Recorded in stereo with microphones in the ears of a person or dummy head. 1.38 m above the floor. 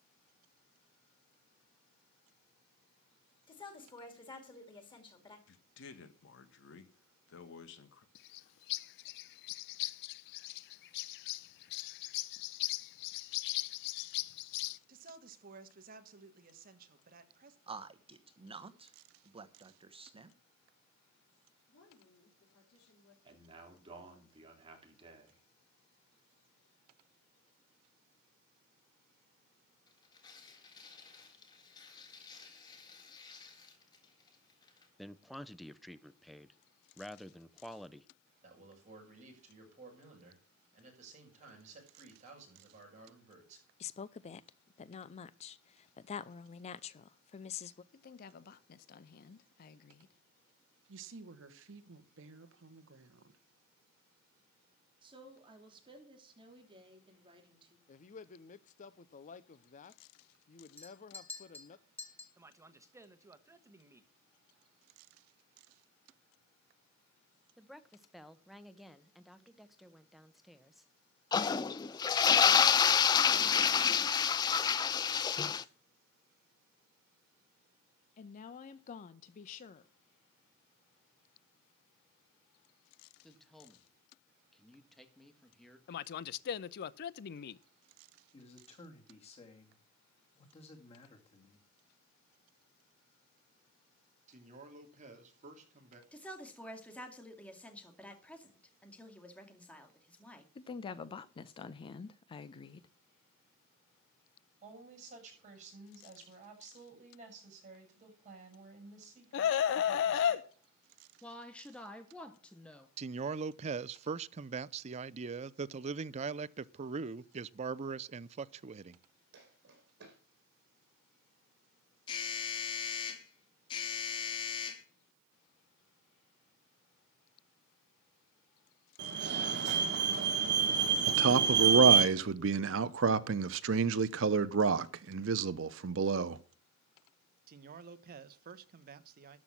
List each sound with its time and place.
3.5 s a woman speaking: 25° left (ahead or behind), 2.5 m
5.5 s a man speaking: 70° left (ahead or behind), 1.4 m
8.2 s a bird: 65° left (ahead or behind), 0.5 m
14.9 s a woman speaking: 50° right (ahead or behind), 1.7 m
17.7 s a man speaking: 30° right (ahead or behind), 1.0 m
21.7 s a woman speaking: 85° left, 4 m
23.2 s a man speaking: 30° right (ahead or behind), 3 m
29.9 s tearing paper: 25° left (ahead or behind), 3.5 m
35.0 s a man speaking: centre (ahead or behind), 0.7 m
38.4 s a man speaking: 40° right (ahead or behind), 6.5 m
43.8 s a woman speaking: 35° left (ahead or behind), 0.5 m
47.9 s a woman speaking: 55° left (ahead or behind), 0.9 m
50.9 s a woman speaking: 70° right (ahead or behind), 1.7 m
55.0 s a woman speaking: 30° right (ahead or behind), 3.5 m
57.9 s a man speaking: 40° left (ahead or behind), 0.6 m
60.8 s a clink: 10° left (ahead or behind), 1.4 m
62.4 s a man speaking: 15° right (ahead or behind), 1.1 m
67.6 s a woman speaking: centre (ahead or behind), 0.9 m
71.3 s a toilet flushing: 20° left (ahead or behind), 0.6 m
78.2 s a woman speaking: 45° left (ahead or behind), 0.7 m
83.2 s a man speaking: centre (ahead or behind), 1.7 m
85.9 s a man speaking: 60° left (ahead or behind), 0.6 m
88.3 s a man speaking: 35° left (ahead or behind), 2.5 m
94.3 s a man speaking: 40° right (ahead or behind), 3 m
96.1 s a woman speaking: 5° left (ahead or behind), 2.5 m
100.5 s a woman speaking: 25° left (ahead or behind), 0.5 m
104.6 s a woman speaking: 40° right (ahead or behind), 7 m
109.3 s a scream: 70° left (ahead or behind), 0.6 m
111.2 s a woman speaking: 5° left (ahead or behind), 1.1 m
113.0 s a man speaking: 35° right (ahead or behind), 0.5 m
119.3 s footsteps: 65° right (ahead or behind), 4.5 m
122.1 s an alarm: 25° left (ahead or behind), 2.5 m
129.0 s a fire alarm: 55° right (ahead or behind), 1.6 m
131.1 s a man speaking: 70° right (ahead or behind), 0.8 m
137.5 s a man speaking: 55° right (ahead or behind), 0.9 m